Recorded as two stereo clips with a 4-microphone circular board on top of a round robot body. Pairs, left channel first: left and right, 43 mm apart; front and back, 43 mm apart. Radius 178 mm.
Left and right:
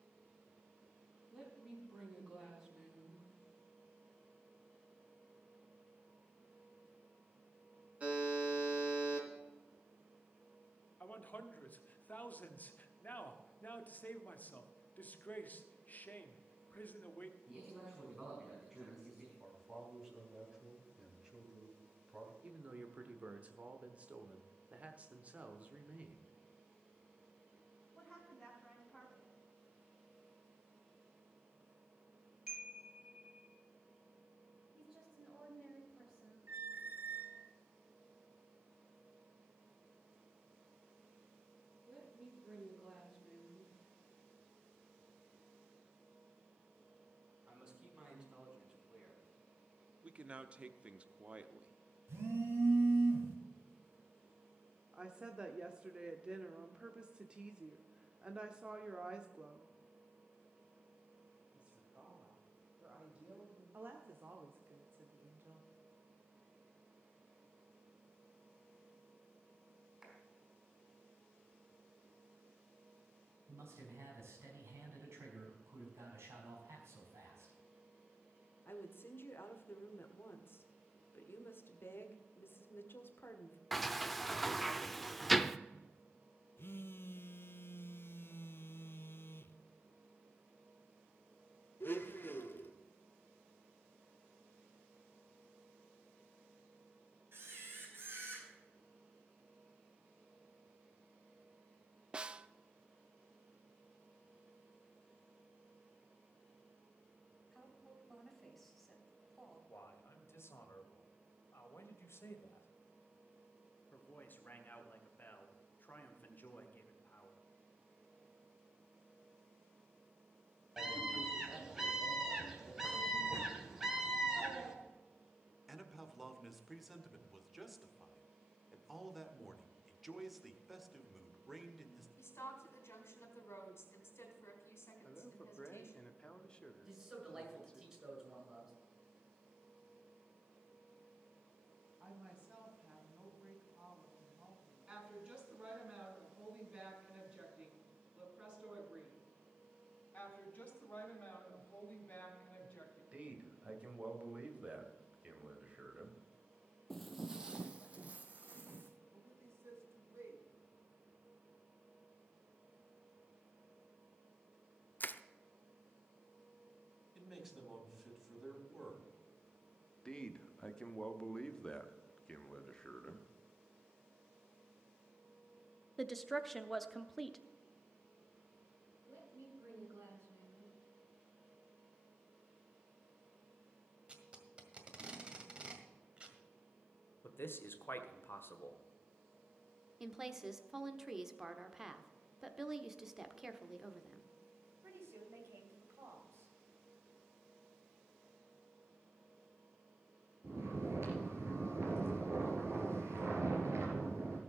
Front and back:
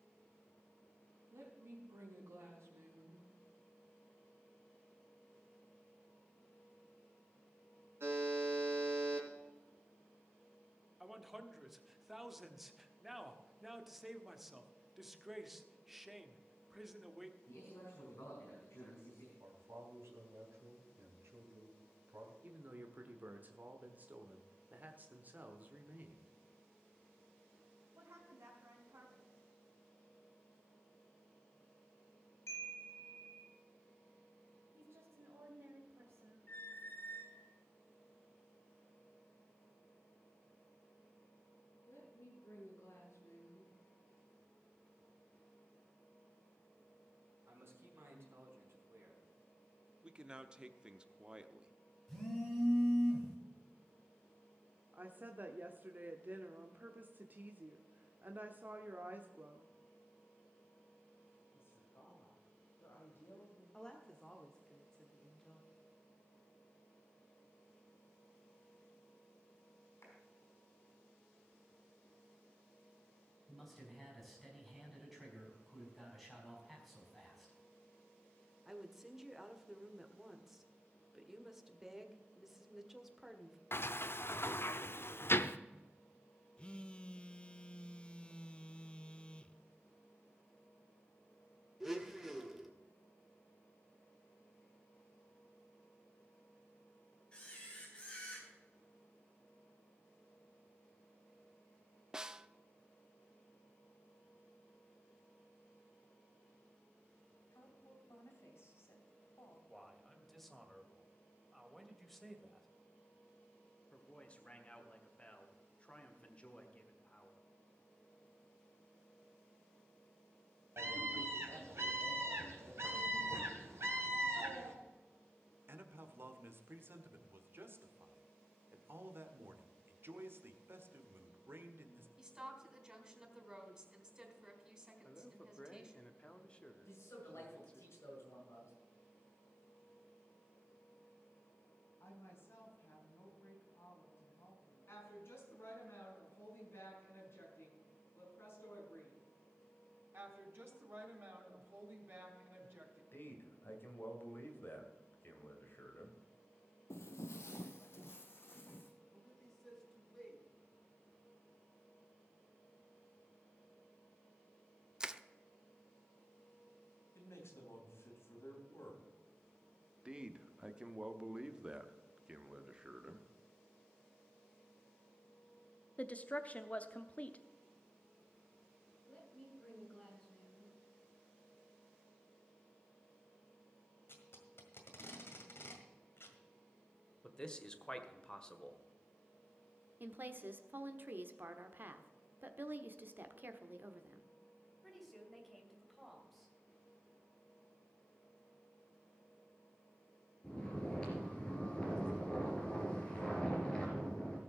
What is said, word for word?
Let me bring a glass down. I want hundreds, thousands, now, now to save myself. Disgrace, shame, prison await. Are fathers unnatural and children prodigal? Even though your pretty birds have all been stolen, the hats themselves remain. What happened after I departed? He's just an ordinary person. Let me bring a glass down. I must keep my intelligence clear. We can now take things quietly. I said that yesterday at dinner on purpose to tease you, and I saw your eyes glow. Mister Gala, your ideal... A laugh is always good, said the angel. He must have had a steady hand at a trigger who could have got a shot off half so fast. I would send you out of the room at once, but you must beg Missus Mitchell's pardon. Boniface said Paul. Why, I'm dishonorable. Uh, when did you say that? Her voice rang out like a bell. Triumph and joy gave it power. Anna Pavlovna's presentiment was justified, and all that morning a joyously festive mood reigned in this. He stopped at the junction of the roads and stood for a few seconds in hesitation. Bread and a pound of sugar. This is so delightful to teach those one loves. I myself have no great power in helping. After just the right amount of holding back and objecting, Lepresto agreed. After just the right amount of holding back and objecting. Indeed, I can well believe that, Gimlet assured him. Nobody says too late. It makes them unfit for their work. Indeed, I can well believe that, Gimlet assured him. The destruction was complete. Let me bring a glass now. But this is quite impossible. In places, fallen trees barred our path, but Billy used to step carefully over them. Pretty soon they came to the palms.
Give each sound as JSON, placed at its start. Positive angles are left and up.
{"t": 1.3, "sound": "a woman speaking", "azimuth_deg": -170, "distance_m": 4.5}
{"t": 8.0, "sound": "a buzzer", "azimuth_deg": -150, "distance_m": 3.5}
{"t": 11.0, "sound": "a man speaking", "azimuth_deg": 100, "distance_m": 1.8}
{"t": 17.5, "sound": "a man speaking", "azimuth_deg": -10, "distance_m": 5.5}
{"t": 19.4, "sound": "a man speaking", "azimuth_deg": -165, "distance_m": 3.5}
{"t": 22.4, "sound": "a man speaking", "azimuth_deg": -140, "distance_m": 1.3}
{"t": 27.9, "sound": "a woman speaking", "azimuth_deg": 175, "distance_m": 3.5}
{"t": 32.5, "sound": "a chime", "azimuth_deg": -20, "distance_m": 4.5}
{"t": 34.7, "sound": "a woman speaking", "azimuth_deg": -165, "distance_m": 2.5}
{"t": 36.5, "sound": "a squeak", "azimuth_deg": -45, "distance_m": 0.7}
{"t": 41.9, "sound": "a woman speaking", "azimuth_deg": -25, "distance_m": 6.0}
{"t": 47.5, "sound": "a man speaking", "azimuth_deg": -155, "distance_m": 5.0}
{"t": 50.0, "sound": "a man speaking", "azimuth_deg": -125, "distance_m": 1.0}
{"t": 52.1, "sound": "a phone buzzing", "azimuth_deg": -80, "distance_m": 4.0}
{"t": 54.9, "sound": "a woman speaking", "azimuth_deg": -150, "distance_m": 1.1}
{"t": 61.5, "sound": "a woman speaking", "azimuth_deg": -25, "distance_m": 2.0}
{"t": 63.7, "sound": "a woman speaking", "azimuth_deg": -70, "distance_m": 1.4}
{"t": 70.0, "sound": "a clap", "azimuth_deg": -10, "distance_m": 5.5}
{"t": 73.5, "sound": "a man speaking", "azimuth_deg": -90, "distance_m": 5.0}
{"t": 78.7, "sound": "a woman speaking", "azimuth_deg": 100, "distance_m": 2.0}
{"t": 83.7, "sound": "a sliding door", "azimuth_deg": 5, "distance_m": 0.9}
{"t": 86.6, "sound": "a phone buzzing", "azimuth_deg": 65, "distance_m": 0.7}
{"t": 91.8, "sound": "a blender", "azimuth_deg": 100, "distance_m": 1.9}
{"t": 97.3, "sound": "a camera shutter", "azimuth_deg": -65, "distance_m": 4.0}
{"t": 102.1, "sound": "a snare drum", "azimuth_deg": -125, "distance_m": 0.8}
{"t": 107.5, "sound": "a woman speaking", "azimuth_deg": 5, "distance_m": 3.5}
{"t": 109.7, "sound": "a man speaking", "azimuth_deg": 90, "distance_m": 2.0}
{"t": 113.9, "sound": "a man speaking", "azimuth_deg": 60, "distance_m": 1.8}
{"t": 120.8, "sound": "a scream", "azimuth_deg": -170, "distance_m": 4.0}
{"t": 125.7, "sound": "a man speaking", "azimuth_deg": -175, "distance_m": 1.8}
{"t": 132.2, "sound": "a woman speaking", "azimuth_deg": 110, "distance_m": 3.5}
{"t": 135.0, "sound": "a man speaking", "azimuth_deg": 45, "distance_m": 1.7}
{"t": 136.8, "sound": "a man speaking", "azimuth_deg": -15, "distance_m": 6.5}
{"t": 142.0, "sound": "a woman speaking", "azimuth_deg": -30, "distance_m": 5.0}
{"t": 144.9, "sound": "a woman speaking", "azimuth_deg": -25, "distance_m": 5.5}
{"t": 150.1, "sound": "a woman speaking", "azimuth_deg": 150, "distance_m": 3.5}
{"t": 153.1, "sound": "a man speaking", "azimuth_deg": -35, "distance_m": 2.5}
{"t": 156.9, "sound": "footsteps", "azimuth_deg": 5, "distance_m": 0.7}
{"t": 159.0, "sound": "a man speaking", "azimuth_deg": -80, "distance_m": 3.5}
{"t": 165.0, "sound": "crushing", "azimuth_deg": 115, "distance_m": 0.8}
{"t": 167.2, "sound": "a man speaking", "azimuth_deg": -10, "distance_m": 4.0}
{"t": 170.1, "sound": "a man speaking", "azimuth_deg": 140, "distance_m": 1.4}
{"t": 176.0, "sound": "a woman speaking", "azimuth_deg": 5, "distance_m": 0.9}
{"t": 179.1, "sound": "a woman speaking", "azimuth_deg": -75, "distance_m": 6.0}
{"t": 184.1, "sound": "tape being pulled", "azimuth_deg": -25, "distance_m": 2.0}
{"t": 187.2, "sound": "a man speaking", "azimuth_deg": 70, "distance_m": 1.6}
{"t": 190.0, "sound": "a woman speaking", "azimuth_deg": -165, "distance_m": 1.4}
{"t": 194.8, "sound": "a woman speaking", "azimuth_deg": -90, "distance_m": 3.0}
{"t": 200.4, "sound": "snoring", "azimuth_deg": -65, "distance_m": 3.5}